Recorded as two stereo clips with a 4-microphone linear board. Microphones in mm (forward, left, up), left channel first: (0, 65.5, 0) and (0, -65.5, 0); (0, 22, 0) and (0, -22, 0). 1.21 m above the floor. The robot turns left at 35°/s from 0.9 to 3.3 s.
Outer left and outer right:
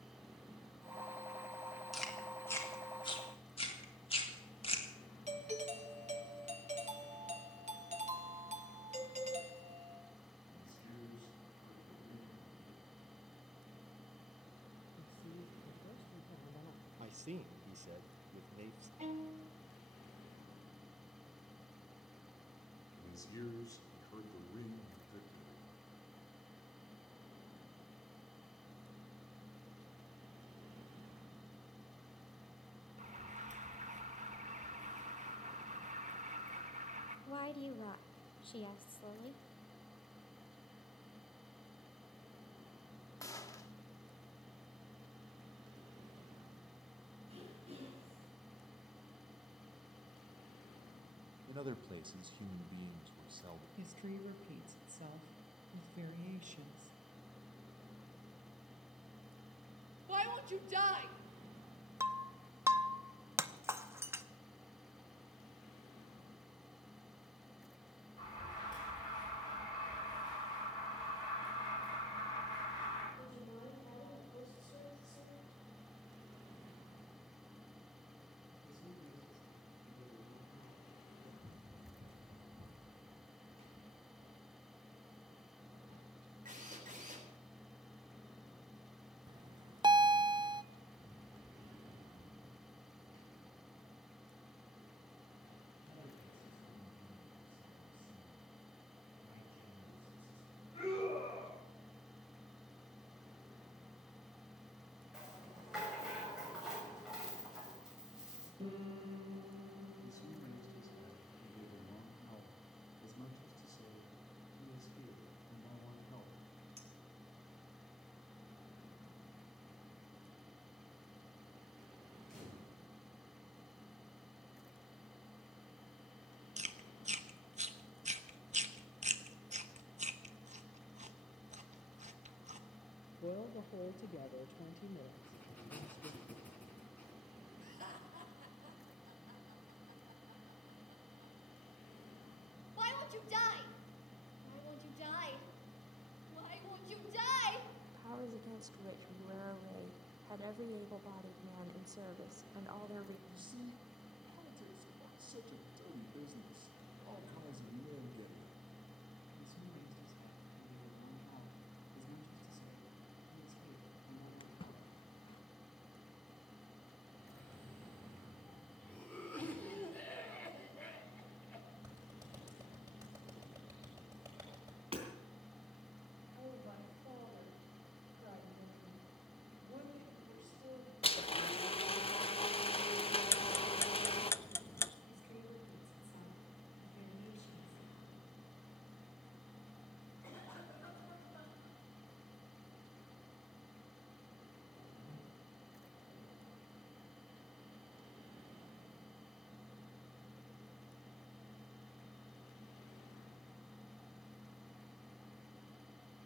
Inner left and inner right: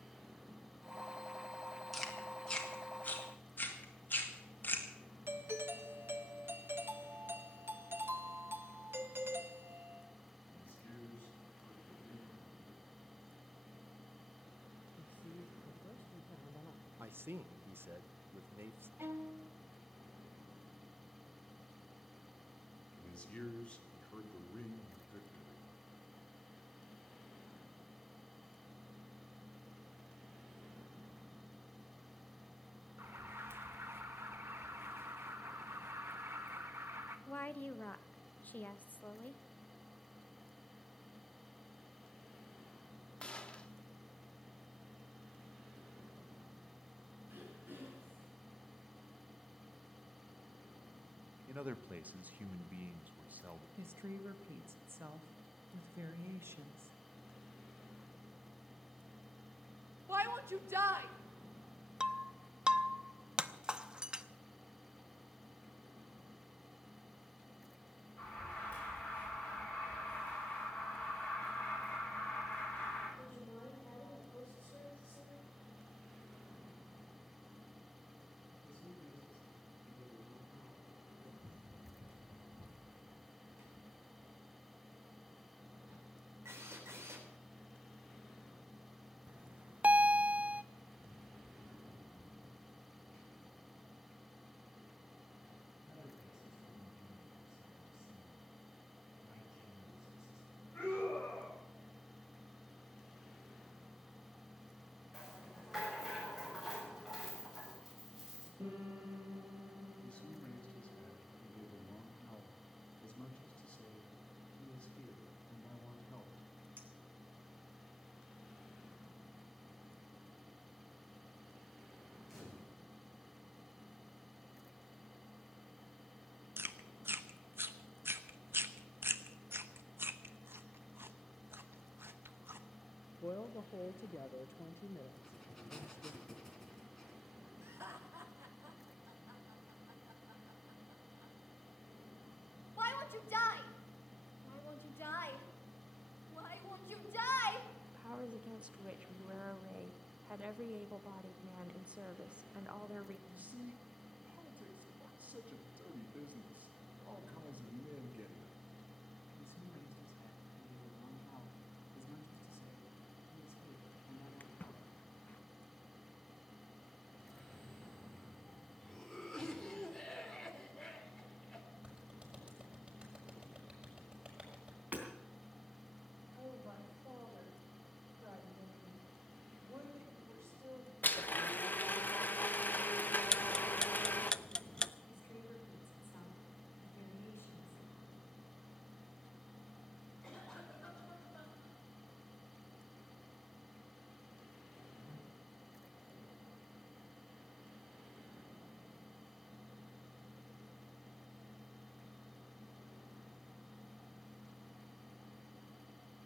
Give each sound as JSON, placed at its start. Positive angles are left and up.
{"t": 1.9, "sound": "chewing", "side_deg": 0, "distance_m": 2.5}
{"t": 5.3, "sound": "a doorbell", "side_deg": -60, "distance_m": 1.6}
{"t": 10.5, "sound": "a man speaking", "side_deg": 35, "distance_m": 9.0}
{"t": 15.0, "sound": "a man speaking", "side_deg": 45, "distance_m": 0.8}
{"t": 17.0, "sound": "a man speaking", "side_deg": -60, "distance_m": 0.6}
{"t": 19.0, "sound": "a violin", "side_deg": -60, "distance_m": 1.0}
{"t": 23.0, "sound": "a man speaking", "side_deg": 25, "distance_m": 2.5}
{"t": 33.0, "sound": "an alarm", "side_deg": -65, "distance_m": 1.2}
{"t": 37.3, "sound": "a woman speaking", "side_deg": 40, "distance_m": 0.7}
{"t": 43.2, "sound": "a gunshot", "side_deg": 25, "distance_m": 0.9}
{"t": 47.3, "sound": "throat clearing", "side_deg": -50, "distance_m": 5.5}
{"t": 51.5, "sound": "a man speaking", "side_deg": -40, "distance_m": 0.8}
{"t": 53.8, "sound": "a woman speaking", "side_deg": -70, "distance_m": 1.1}
{"t": 60.1, "sound": "a shout", "side_deg": -70, "distance_m": 1.3}
{"t": 62.0, "sound": "breaking glass", "side_deg": -20, "distance_m": 0.7}
{"t": 68.2, "sound": "an alarm", "side_deg": 35, "distance_m": 8.5}
{"t": 73.2, "sound": "a woman speaking", "side_deg": 25, "distance_m": 6.0}
{"t": 78.6, "sound": "a man speaking", "side_deg": 30, "distance_m": 9.0}
{"t": 81.4, "sound": "running footsteps", "side_deg": -35, "distance_m": 3.0}
{"t": 86.5, "sound": "a drill", "side_deg": -90, "distance_m": 4.0}
{"t": 89.3, "sound": "a bell", "side_deg": -35, "distance_m": 0.5}
{"t": 90.9, "sound": "running footsteps", "side_deg": 35, "distance_m": 9.5}
{"t": 95.8, "sound": "a man speaking", "side_deg": -15, "distance_m": 8.5}
{"t": 100.7, "sound": "a scream", "side_deg": 45, "distance_m": 10.0}
{"t": 105.1, "sound": "a rattle", "side_deg": -5, "distance_m": 7.0}
{"t": 108.6, "sound": "a piano", "side_deg": -40, "distance_m": 5.5}
{"t": 110.0, "sound": "a man speaking", "side_deg": 25, "distance_m": 3.0}
{"t": 116.8, "sound": "a clink", "side_deg": -50, "distance_m": 2.5}
{"t": 122.3, "sound": "a camera shutter", "side_deg": 5, "distance_m": 9.0}
{"t": 126.6, "sound": "chewing", "side_deg": -65, "distance_m": 0.9}
{"t": 133.2, "sound": "a woman speaking", "side_deg": 70, "distance_m": 0.6}
{"t": 135.1, "sound": "breathing", "side_deg": 15, "distance_m": 3.0}
{"t": 137.6, "sound": "laughter", "side_deg": -85, "distance_m": 2.5}
{"t": 142.8, "sound": "a shout", "side_deg": 60, "distance_m": 1.8}
{"t": 147.9, "sound": "a woman speaking", "side_deg": -30, "distance_m": 0.8}
{"t": 153.3, "sound": "a man speaking", "side_deg": -35, "distance_m": 1.9}
{"t": 159.4, "sound": "a man speaking", "side_deg": 70, "distance_m": 2.0}
{"t": 164.4, "sound": "a splash", "side_deg": 40, "distance_m": 0.6}
{"t": 167.2, "sound": "a cough", "side_deg": 10, "distance_m": 3.0}
{"t": 171.8, "sound": "a clap", "side_deg": -30, "distance_m": 5.0}
{"t": 174.9, "sound": "hammering", "side_deg": -45, "distance_m": 3.0}
{"t": 176.3, "sound": "a woman speaking", "side_deg": -75, "distance_m": 6.5}
{"t": 181.0, "sound": "a blender", "side_deg": 45, "distance_m": 0.9}
{"t": 183.3, "sound": "ticking", "side_deg": 20, "distance_m": 0.5}
{"t": 185.1, "sound": "a woman speaking", "side_deg": 60, "distance_m": 5.5}
{"t": 190.2, "sound": "a cough", "side_deg": 15, "distance_m": 5.5}
{"t": 194.8, "sound": "a man speaking", "side_deg": 35, "distance_m": 5.0}